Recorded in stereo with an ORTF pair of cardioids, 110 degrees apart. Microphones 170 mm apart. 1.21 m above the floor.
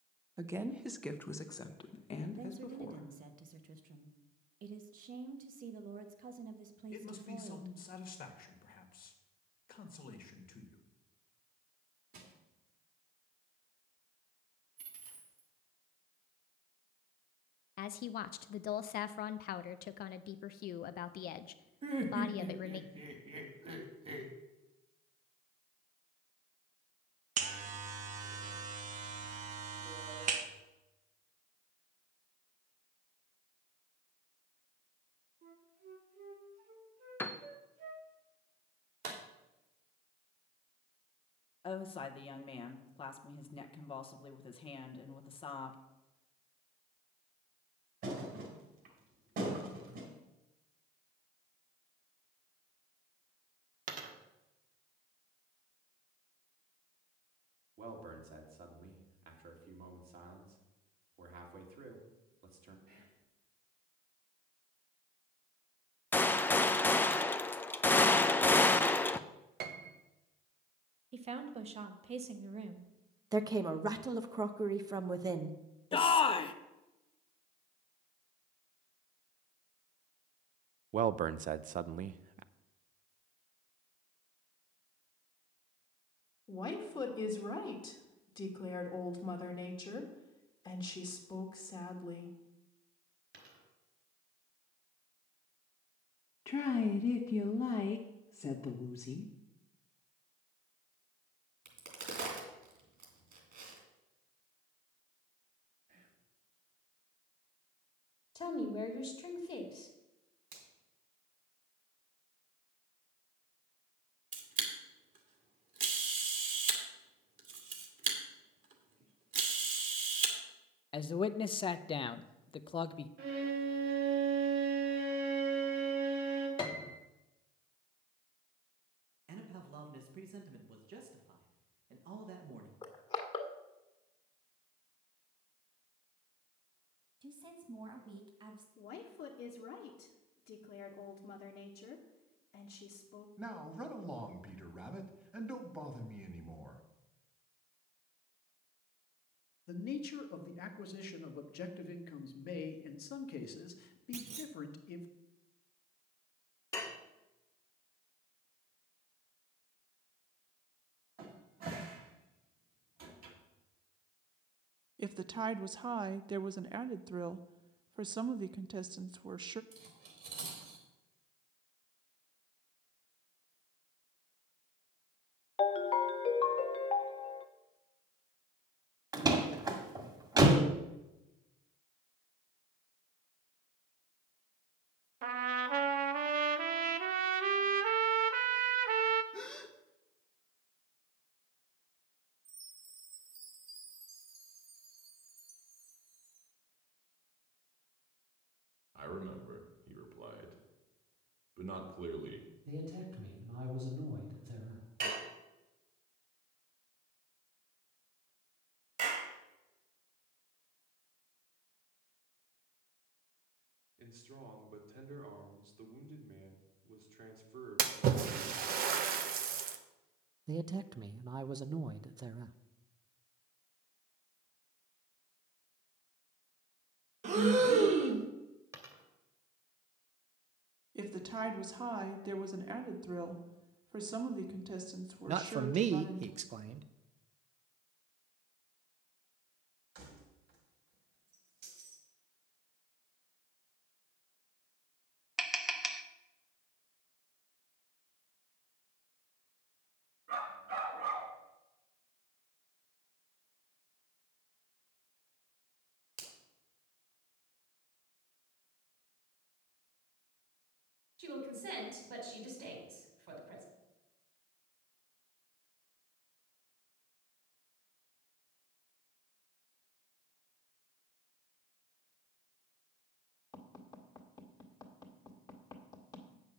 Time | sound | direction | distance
0.4 | a woman speaking | 20° right | 1.0 m
2.3 | a woman speaking | 55° right | 1.5 m
6.9 | a man speaking | 60° left | 1.7 m
12.1 | crushing | 55° right | 2.5 m
14.8 | a dropped coin | 70° right | 3 m
17.8 | a woman speaking | 60° left | 0.6 m
21.8 | laughter | 35° right | 2 m
27.4 | a buzzer | 50° right | 1.3 m
35.4 | a flute | 65° right | 3 m
37.2 | a piano | 10° left | 0.8 m
39.0 | a clap | 65° right | 3 m
41.6 | a woman speaking | 35° left | 1.3 m
48.0 | a thud | 65° right | 3.5 m
53.9 | a dropped coin | 55° right | 1.5 m
57.8 | a man speaking | 65° right | 2.5 m
62.9 | whispering | 65° right | 4 m
66.1 | a gunshot | 10° left | 0.5 m
69.6 | a piano | 70° right | 1.1 m
71.1 | a woman speaking | 40° right | 1.2 m
73.3 | a woman speaking | 20° right | 0.8 m
75.9 | a shout | 30° left | 0.8 m
80.9 | a man speaking | 50° right | 0.5 m
86.5 | a woman speaking | 25° left | 1.8 m
93.3 | a dropped coin | 70° right | 4.5 m
96.5 | a woman speaking | 35° left | 1.4 m
101.7 | a crack | 55° right | 3 m
105.9 | whispering | 45° right | 2.5 m
108.3 | a woman speaking | 35° left | 2 m
110.5 | a finger snap | 70° right | 4 m
114.3 | a camera shutter | 50° right | 2 m
120.9 | a man speaking | 30° left | 0.6 m
123.2 | a violin | 65° right | 2.5 m
126.6 | a piano | 30° left | 1.3 m
129.3 | a man speaking | 65° right | 1.9 m
132.8 | crushing | 35° left | 2.0 m
137.2 | a woman speaking | 30° right | 2 m
138.8 | a woman speaking | 65° left | 1.5 m
143.4 | a man speaking | 5° right | 1.8 m
149.7 | a man speaking | 70° left | 1.3 m
154.1 | a clunk | 45° right | 0.9 m
156.7 | dishes clattering | 20° left | 1.6 m
161.2 | a cupboard door | 60° right | 2 m
165.0 | a woman speaking | 25° right | 0.6 m
169.7 | cutlery clinking | 60° right | 3 m
175.6 | a ringtone | 35° left | 0.7 m
179.1 | a door slam | 25° right | 1.9 m
185.2 | a trumpet | 60° right | 0.8 m
189.3 | a gasp | 5° left | 1.1 m
192.4 | a chime | 65° right | 3 m
198.9 | a man speaking | 55° right | 2.5 m
202.7 | a man speaking | 65° right | 3.5 m
205.0 | dishes clattering | 65° right | 3.5 m
209.0 | a clap | 50° right | 2.5 m
214.0 | a man speaking | 60° right | 2.5 m
217.8 | a splash | 60° right | 1.1 m
220.5 | a man speaking | 25° right | 0.6 m
227.2 | breathing | 45° right | 1.2 m
228.7 | a dropped coin | 20° right | 1.8 m
230.9 | a woman speaking | 25° right | 1.6 m
235.3 | a man speaking | 45° right | 0.6 m
239.9 | keys jangling | 70° right | 4 m
245.4 | tapping | straight ahead | 1.0 m
250.3 | a dog barking | 70° right | 4.5 m
256.2 | a finger snap | 60° right | 3 m
261.2 | a woman speaking | 65° right | 3.5 m
273.5 | tapping | 25° left | 1.8 m